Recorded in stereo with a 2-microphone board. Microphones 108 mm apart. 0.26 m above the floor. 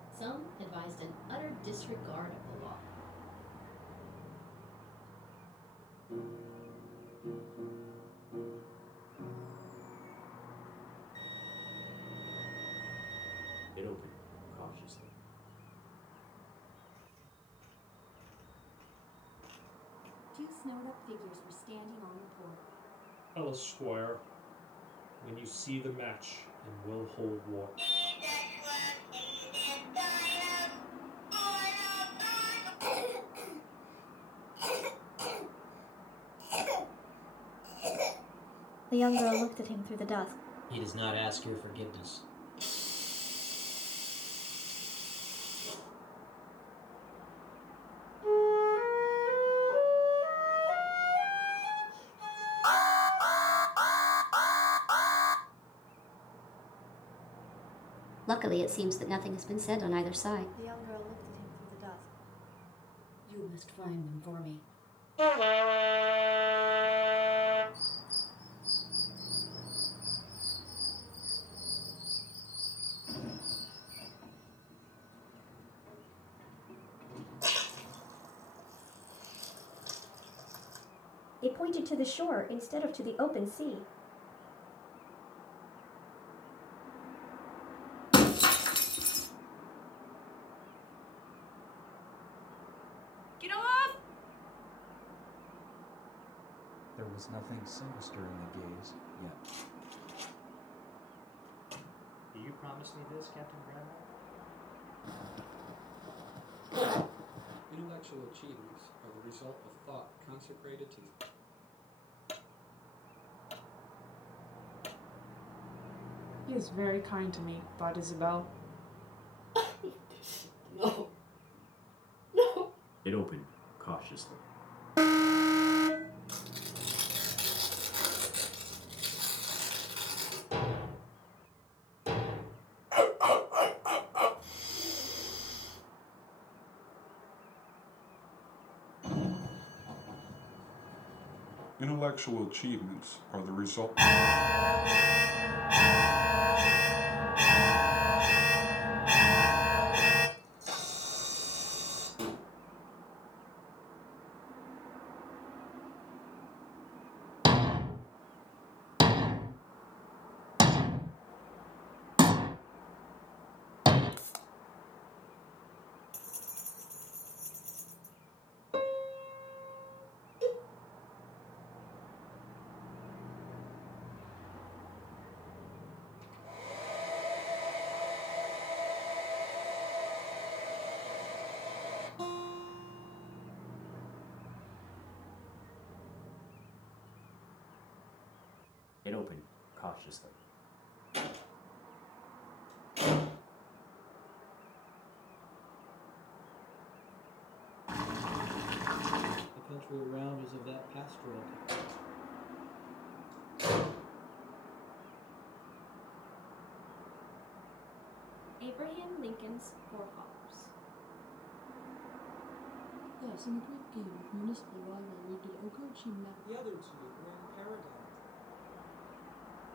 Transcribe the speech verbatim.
Some advised an utter disregard of the law. It opened cautiously. Two snowed-up figures were standing on the porch. Hello, Squire. When you see the match, and we'll hold war. The young girl looked at him through the dusk. He does not ask your forgiveness. Luckily, it seems that nothing has been said on either side. The young girl looked at him through the dusk. You must find them for me. They pointed to the shore instead of to the open sea. Get off! There was nothing sinister in the gaze yet. Do you promise me this, Captain Bradley? Intellectual achievements are the result of thought consecrated to the He is very kind to me, thought Isabel. No. No. It opened cautiously. Intellectual achievements are the result. It opened cautiously. The country around is of that pastoral. Abraham Lincoln's forefathers. Yes, in the great game of municipal rivalry did Okochi met the other two were in paradise.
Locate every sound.
0.1 s a woman speaking: 65° right (ahead or behind), 5 m
6.1 s a piano: 55° right (ahead or behind), 6 m
11.2 s a violin: 85° right, 5 m
13.8 s a man speaking: 50° right (ahead or behind), 3.5 m
16.4 s footsteps: 65° right (ahead or behind), 6 m; by 20.2 s 55° right (ahead or behind), 3.5 m
20.3 s a woman speaking: 55° right (ahead or behind), 1.9 m
23.4 s a man speaking: 75° right (ahead or behind), 4 m
27.8 s singing: 85° right, 3.5 m
32.8 s a cough: 20° right (ahead or behind), 2.5 m
38.9 s a woman speaking: 15° left (ahead or behind), 0.9 m
40.7 s a man speaking: 70° right (ahead or behind), 4 m
42.6 s a hiss: 60° right (ahead or behind), 3.5 m
48.2 s a flute: 55° right (ahead or behind), 6 m
52.6 s an alarm: 30° left (ahead or behind), 1.0 m
58.3 s a woman speaking: 10° right (ahead or behind), 1.5 m
60.6 s a woman speaking: 25° right (ahead or behind), 1.7 m
63.3 s a woman speaking: 35° left (ahead or behind), 3.5 m
65.2 s a trumpet: 60° left (ahead or behind), 1.7 m
67.7 s a bird: 75° right (ahead or behind), 5.5 m
73.1 s a sliding door: 20° left (ahead or behind), 2.5 m
77.4 s a splash: 25° right (ahead or behind), 2 m
81.4 s a woman speaking: 30° left (ahead or behind), 1.1 m
88.1 s breaking glass: 45° left (ahead or behind), 1.2 m
93.4 s a shout: 15° left (ahead or behind), 3 m
97.0 s a man speaking: 30° right (ahead or behind), 1.1 m
99.4 s a rattle: 65° right (ahead or behind), 5 m
102.3 s a man speaking: 15° right (ahead or behind), 2.5 m
105.0 s a zipper: 40° right (ahead or behind), 1.3 m
107.7 s a man speaking: 60° right (ahead or behind), 3 m
111.2 s a clunk: 85° left, 2 m
116.5 s a woman speaking: 45° right (ahead or behind), 1.7 m
119.5 s crying: 85° right, 4 m
123.0 s a man speaking: 40° left (ahead or behind), 2.5 m
125.0 s an alarm: 30° right (ahead or behind), 0.7 m
126.3 s tearing paper: 55° right (ahead or behind), 2.5 m
130.5 s a thud: 75° right (ahead or behind), 6.5 m
132.9 s a dog barking: 50° right (ahead or behind), 4 m
134.4 s breathing: 55° left (ahead or behind), 2.5 m
139.0 s a sliding door: 60° right (ahead or behind), 4.5 m
141.8 s a man speaking: 20° left (ahead or behind), 1.2 m
144.0 s an alarm: 10° right (ahead or behind), 2.0 m
150.4 s a camera shutter: 85° right, 5 m
152.2 s a gunshot: 60° right (ahead or behind), 2.5 m
157.4 s a thud: 45° right (ahead or behind), 0.6 m
164.1 s a pop: 20° left (ahead or behind), 0.7 m
166.1 s keys jangling: 80° right, 5.5 m
168.7 s a piano: 65° right (ahead or behind), 0.7 m
170.4 s a cowbell: 75° right (ahead or behind), 4.5 m
176.2 s a hair dryer: 55° right (ahead or behind), 6 m
182.2 s a guitar: 50° right (ahead or behind), 6 m
189.1 s a man speaking: 35° left (ahead or behind), 1.6 m
191.1 s a door slam: 70° right (ahead or behind), 3 m
197.9 s boiling: 25° right (ahead or behind), 1.8 m
199.6 s a man speaking: 80° right, 6 m
201.7 s a door slam: 50° right (ahead or behind), 4 m
208.6 s a woman speaking: 60° right (ahead or behind), 2.5 m
213.2 s a woman speaking: 50° right (ahead or behind), 2 m
216.4 s a woman speaking: 45° right (ahead or behind), 3.5 m